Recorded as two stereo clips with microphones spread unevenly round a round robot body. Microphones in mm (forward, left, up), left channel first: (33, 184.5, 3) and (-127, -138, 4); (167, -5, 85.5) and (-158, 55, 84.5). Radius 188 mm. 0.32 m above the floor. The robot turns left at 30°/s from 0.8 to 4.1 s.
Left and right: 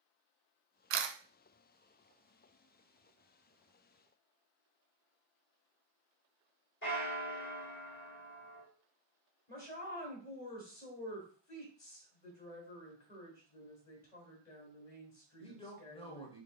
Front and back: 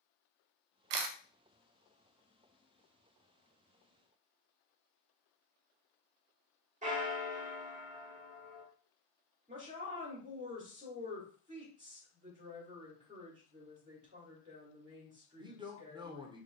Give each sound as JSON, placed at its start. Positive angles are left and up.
{"t": 0.9, "sound": "a camera shutter", "azimuth_deg": -170, "distance_m": 0.7}
{"t": 6.8, "sound": "a bell", "azimuth_deg": 110, "distance_m": 1.5}
{"t": 9.5, "sound": "a woman speaking", "azimuth_deg": 115, "distance_m": 1.8}
{"t": 15.4, "sound": "a man speaking", "azimuth_deg": 115, "distance_m": 0.9}